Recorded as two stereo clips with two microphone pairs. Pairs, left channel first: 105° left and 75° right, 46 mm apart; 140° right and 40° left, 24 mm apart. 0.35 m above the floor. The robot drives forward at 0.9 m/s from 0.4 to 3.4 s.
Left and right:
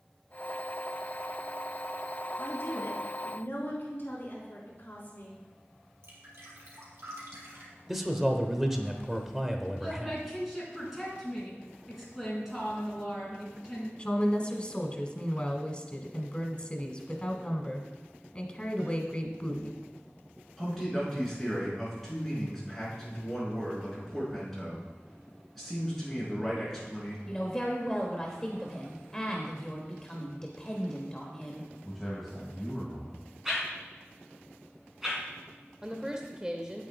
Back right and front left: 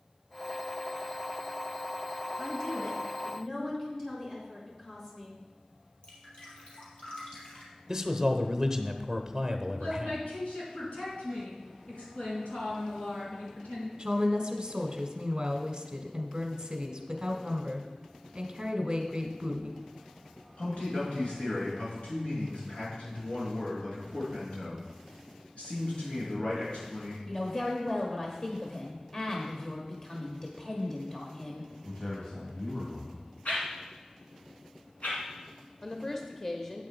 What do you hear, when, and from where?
2.4 s a woman speaking: 145° left, 3.5 m; by 5.4 s 150° left, 4 m
6.0 s dripping: 90° right, 3.5 m
7.9 s a man speaking: 10° right, 0.9 m
9.8 s a woman speaking: 160° right, 4 m
14.0 s a woman speaking: 55° left, 1.1 m
20.6 s a man speaking: 165° right, 5 m
27.3 s a woman speaking: 175° left, 1.1 m
31.9 s a man speaking: 165° right, 1.8 m
33.5 s a whoosh: 150° right, 3 m
35.8 s a woman speaking: 105° right, 0.8 m